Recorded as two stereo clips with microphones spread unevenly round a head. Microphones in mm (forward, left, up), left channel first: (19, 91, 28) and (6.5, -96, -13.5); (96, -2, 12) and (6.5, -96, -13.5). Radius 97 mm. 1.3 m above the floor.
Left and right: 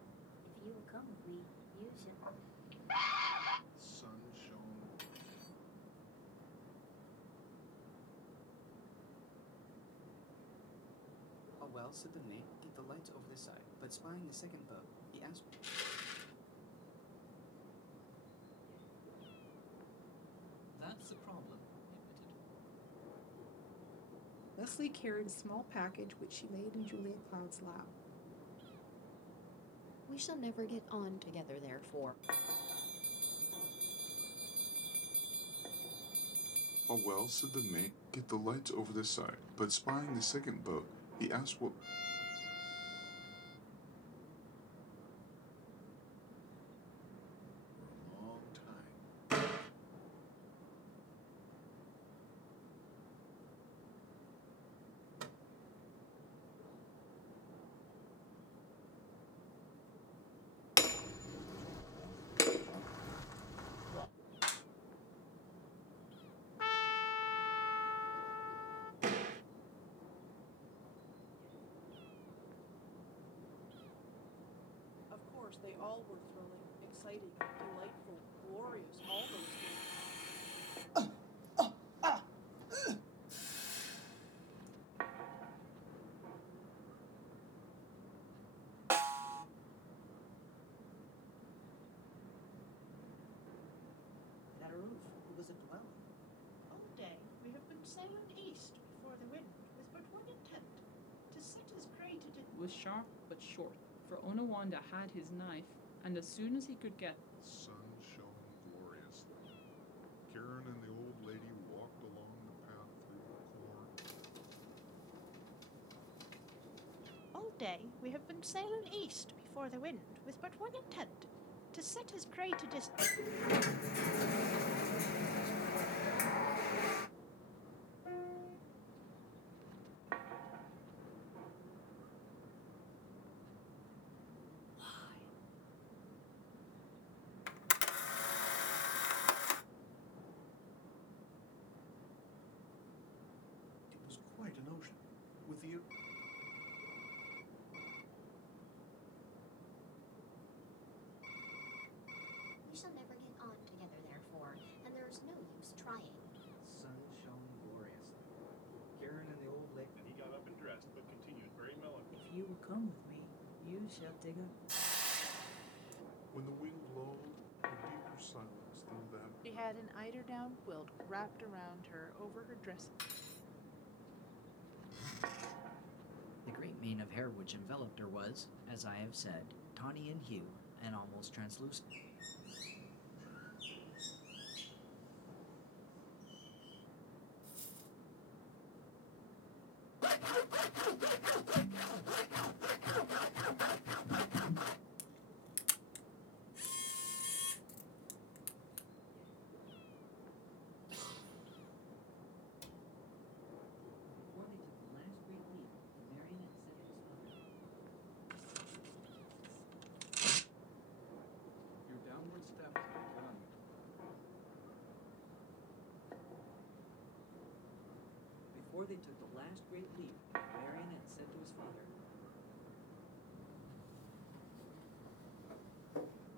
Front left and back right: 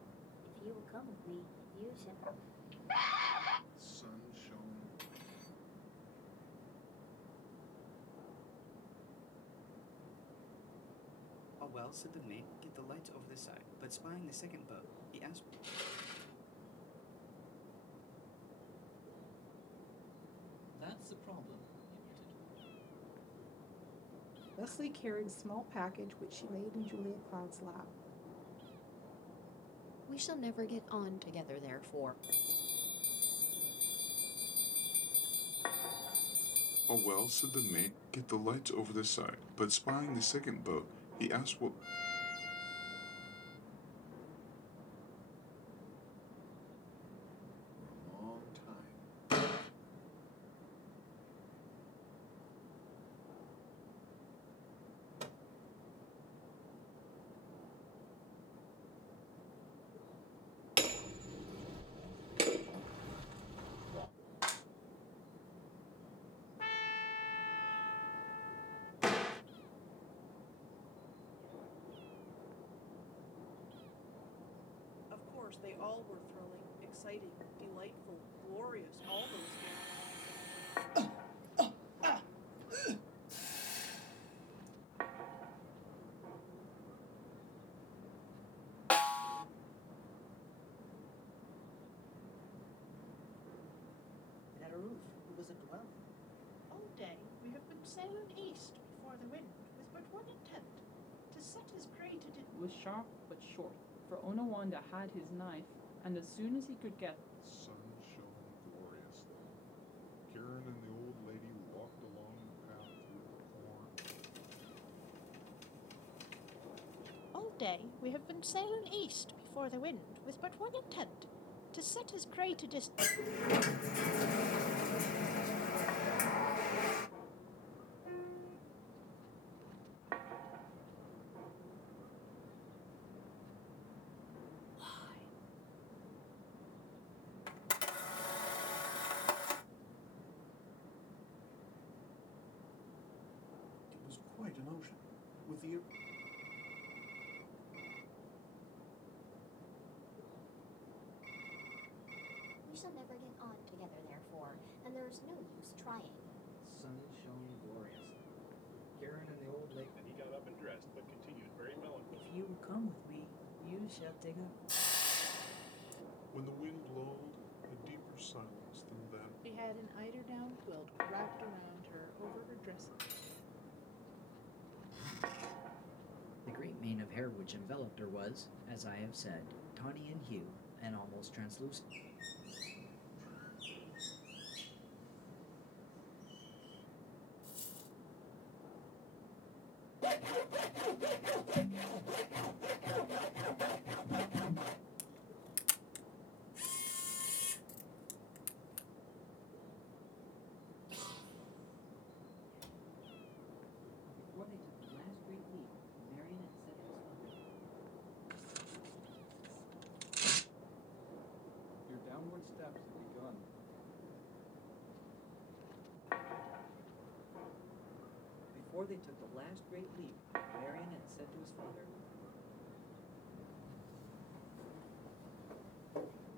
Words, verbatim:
If you will come with me, you shall. Sun shone. Oh well, certainly. Get the lights over the side. But spying the second boat, he asked me. That's the problem, he admitted. Leslie carried a small package which she laid in Julia Cloud's lap. We shall never get on together, therefore. Oh well, said the mate, get the lights over the side. But spying the second boat, he asked what... For a long time. They all were thrilling, exciting, delightful, glorious, all those things. It had a roof. It was a dwelling. All day we have been sailing east before the wind, with but one intent, to set his prey to it was sharp but short. For Onawanda had his knife, and as soon as he could get... The sun shone gloriously. Karen and the old lady walked along the path through the corn. All day we have been sailing east before the wind, with but one intent, to set his prey to distance. Quite an ocean. With the... We shall never get on together, therefore, and there is no use trying. The sun shone gloriously. Karen and the old lady... And he got up and dressed, but continued very melancholy. If you will come with me, you shall dig up. When the wind lulled, a deeper silence than that. She had an eiderdown quilt wrapped around her over her dressing. The great mane of hair which enveloped her was, as I have said, tawny in hue and almost translucent. Steps begun. Before they took the last great leap, Marionette said to his father,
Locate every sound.
0.4 s a woman speaking: 95° left, 3.5 m
2.2 s a scream: 95° left, 2.0 m
3.7 s a man speaking: 80° left, 2.5 m
5.0 s cutlery clinking: 110° left, 4 m
11.6 s a man speaking: 15° left, 1.2 m
15.5 s crushing: 115° left, 1.0 m
20.7 s a man speaking: 90° left, 1.7 m
24.6 s a woman speaking: 130° left, 0.7 m
30.1 s a woman speaking: 30° left, 0.6 m
32.2 s a bell: 15° right, 0.5 m
36.9 s a man speaking: 15° left, 1.3 m
41.8 s a violin: 115° left, 4 m
47.8 s a man speaking: 120° left, 2.5 m
49.3 s a door slam: straight ahead, 1.8 m
55.2 s a microwave: 105° right, 0.8 m
60.8 s hammering: 160° left, 0.5 m
64.4 s a clap: 125° left, 2.5 m
66.6 s a trumpet: 100° left, 0.6 m
69.0 s a door slam: 40° right, 0.7 m
75.1 s a woman speaking: 20° left, 1.4 m
79.0 s a blender: 145° left, 1.6 m
81.0 s a shout: 165° right, 0.7 m
83.3 s a hiss: 55° left, 1.7 m
88.9 s a snare drum: 5° right, 0.7 m
94.5 s a man speaking: 100° left, 3.5 m
96.7 s a woman speaking: 85° left, 2 m
102.5 s a woman speaking: 125° left, 0.6 m
107.3 s a man speaking: 105° left, 0.8 m
114.0 s a crack: 10° left, 1.3 m
117.3 s a woman speaking: 15° right, 0.5 m
123.0 s a sliding door: 45° left, 0.8 m
128.1 s a piano: 90° left, 1.3 m
134.8 s whispering: 90° left, 3.5 m
137.5 s a camera shutter: 115° left, 0.7 m
143.9 s a man speaking: 115° left, 2 m
145.9 s typing on a keyboard: 90° left, 2.5 m
152.7 s a woman speaking: 110° left, 3.5 m
156.5 s a man speaking: 105° left, 2.5 m
159.9 s a man speaking: 100° left, 3.5 m
162.1 s a woman speaking: 45° left, 1.1 m
164.7 s a hiss: 10° right, 1.1 m
166.3 s a man speaking: 10° left, 1.2 m
169.4 s a woman speaking: 175° left, 0.5 m
173.0 s cutlery clinking: 95° left, 1.9 m
174.9 s a zipper: 105° left, 3.5 m
176.5 s a man speaking: 85° left, 0.7 m
181.9 s a bird: 80° left, 2 m
187.4 s a dropped coin: 15° left, 1.8 m
190.0 s scissors: 105° left, 0.6 m
195.0 s a camera shutter: 45° left, 1.5 m
200.9 s an explosion: 135° right, 0.7 m
202.6 s a cupboard door: 130° left, 1.5 m
204.1 s a man speaking: 75° left, 2.5 m
208.3 s tearing paper: 150° right, 0.6 m
211.9 s a man speaking: 110° left, 3 m
218.4 s a man speaking: 95° left, 2.5 m
223.3 s footsteps: 140° left, 2 m; by 226.3 s 90° left, 3.5 m